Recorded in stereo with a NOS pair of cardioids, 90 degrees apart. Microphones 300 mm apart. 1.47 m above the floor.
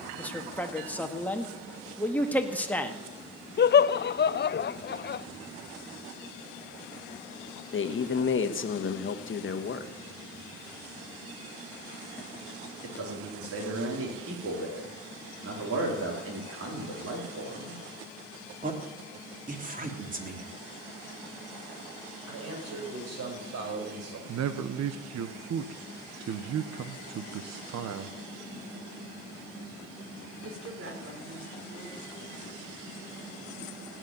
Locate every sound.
0.2 s a man speaking: 5° left, 1.8 m
3.6 s laughter: 35° left, 0.6 m
7.7 s a man speaking: 40° left, 1.6 m
12.8 s a man speaking: 50° right, 4.5 m
18.6 s a man speaking: 25° right, 3.5 m
22.3 s a man speaking: 60° right, 6 m
24.3 s a man speaking: 60° right, 1.1 m
30.4 s a woman speaking: 45° right, 5.5 m